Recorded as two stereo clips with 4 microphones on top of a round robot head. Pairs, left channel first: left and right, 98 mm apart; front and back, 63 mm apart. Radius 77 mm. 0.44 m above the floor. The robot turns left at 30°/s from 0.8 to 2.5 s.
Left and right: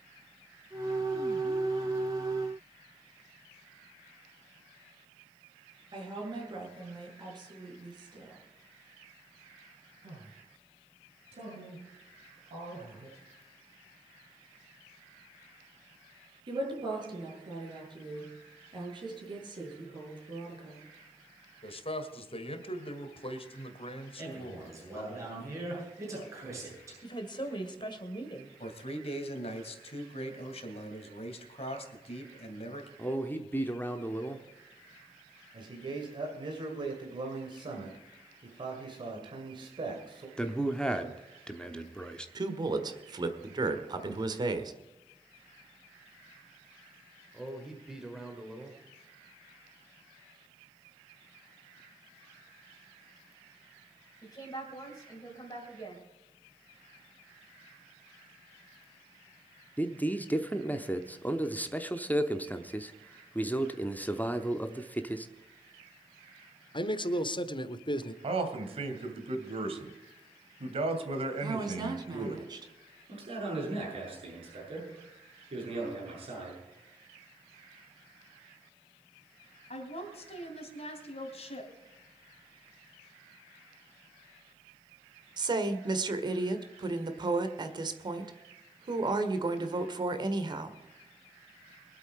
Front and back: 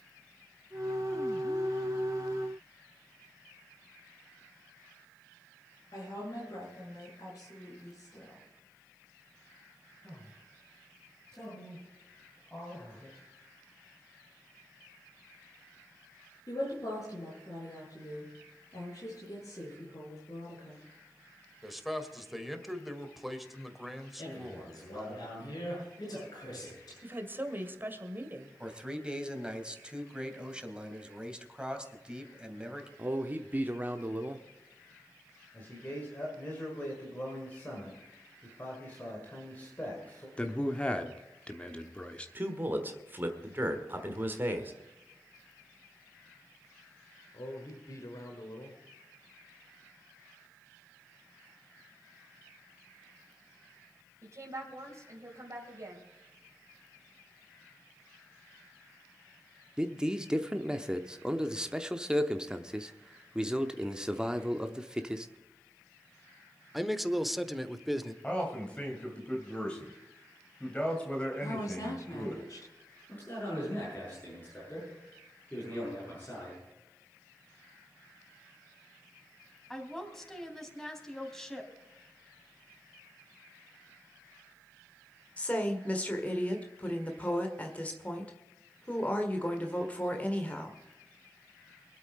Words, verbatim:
I held my breath and lay absolutely still. Oh, tell me all about it. He went to Boston that Friday afternoon, anxious to get safely home with Veronica. As fast as they entered, they were placed in the grand saloon. Everyone's well down here. It's a curse. We've had so many special meetings. For three days and nights, two great ocean liners raced across the deep and never... Oh, he beat around a little. As he gazed up miserably at the glowing summit, he thought he saw a tiny speck. Then who had? Demanded Bryce. Two bullets flipped the dirt up into his face. Oh, he beat around a little. He came back once, and he'll come back again. Did these different methods, under the special circumstances, result in the survival of the fittest? I mix a little sentiment with business. I often think of the good person, who doubts whether anything is good. What's that on his neck? asked the inspector. He was kneeling at my side. I won't stay in this nasty old ship. Say, Mister Idiot, put in the poet at this point, who are you going to vote for anyhow?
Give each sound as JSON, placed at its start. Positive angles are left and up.
{"t": 5.9, "sound": "a woman speaking", "azimuth_deg": -45, "distance_m": 6.5}
{"t": 10.0, "sound": "a man speaking", "azimuth_deg": -75, "distance_m": 7.5}
{"t": 16.5, "sound": "a woman speaking", "azimuth_deg": -50, "distance_m": 7.0}
{"t": 21.6, "sound": "a man speaking", "azimuth_deg": 95, "distance_m": 2.0}
{"t": 24.2, "sound": "a man speaking", "azimuth_deg": -30, "distance_m": 8.5}
{"t": 27.0, "sound": "a woman speaking", "azimuth_deg": 125, "distance_m": 2.0}
{"t": 28.6, "sound": "a man speaking", "azimuth_deg": 105, "distance_m": 2.5}
{"t": 33.0, "sound": "a man speaking", "azimuth_deg": 140, "distance_m": 0.9}
{"t": 35.5, "sound": "a man speaking", "azimuth_deg": -65, "distance_m": 2.5}
{"t": 40.4, "sound": "a man speaking", "azimuth_deg": 25, "distance_m": 1.1}
{"t": 42.4, "sound": "a man speaking", "azimuth_deg": -125, "distance_m": 1.6}
{"t": 47.3, "sound": "a man speaking", "azimuth_deg": -5, "distance_m": 1.9}
{"t": 54.2, "sound": "a woman speaking", "azimuth_deg": 145, "distance_m": 3.0}
{"t": 59.8, "sound": "a man speaking", "azimuth_deg": 125, "distance_m": 0.9}
{"t": 66.7, "sound": "a man speaking", "azimuth_deg": 95, "distance_m": 1.1}
{"t": 68.2, "sound": "a man speaking", "azimuth_deg": -75, "distance_m": 2.5}
{"t": 71.4, "sound": "a woman speaking", "azimuth_deg": -45, "distance_m": 3.5}
{"t": 73.1, "sound": "a man speaking", "azimuth_deg": -65, "distance_m": 8.5}
{"t": 79.7, "sound": "a woman speaking", "azimuth_deg": 85, "distance_m": 3.5}
{"t": 85.4, "sound": "a woman speaking", "azimuth_deg": -65, "distance_m": 1.9}